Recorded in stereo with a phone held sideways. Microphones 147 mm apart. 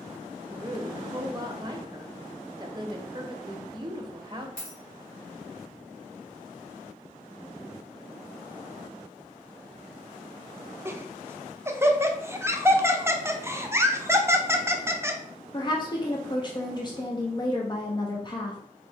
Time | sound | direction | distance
0.5 | a woman speaking | 30° right (ahead or behind) | 0.7 m
4.6 | a dropped coin | 75° left (ahead or behind) | 1.9 m
10.8 | laughter | 15° right (ahead or behind) | 0.5 m
15.5 | a woman speaking | 30° left (ahead or behind) | 0.5 m